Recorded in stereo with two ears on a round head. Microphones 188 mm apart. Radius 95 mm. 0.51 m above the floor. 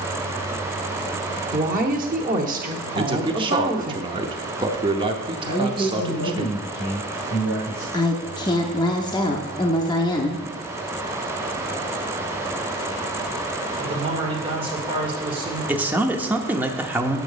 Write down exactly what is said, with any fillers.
Why is the oyster It's a called bit a sharper bowser? tonight, but we're likely to have subtle change. I can't last out unless I am. The number you've done so far is to assume It sounded something like the Howling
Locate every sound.
1.5 s a woman speaking: 40° right (ahead or behind), 1.0 m
3.0 s a man speaking: 25° right (ahead or behind), 0.7 m
5.5 s a man speaking: 65° left (ahead or behind), 3 m
7.9 s a woman speaking: 20° left (ahead or behind), 0.7 m
13.8 s a man speaking: 30° right (ahead or behind), 1.9 m
15.7 s a man speaking: 10° right (ahead or behind), 0.7 m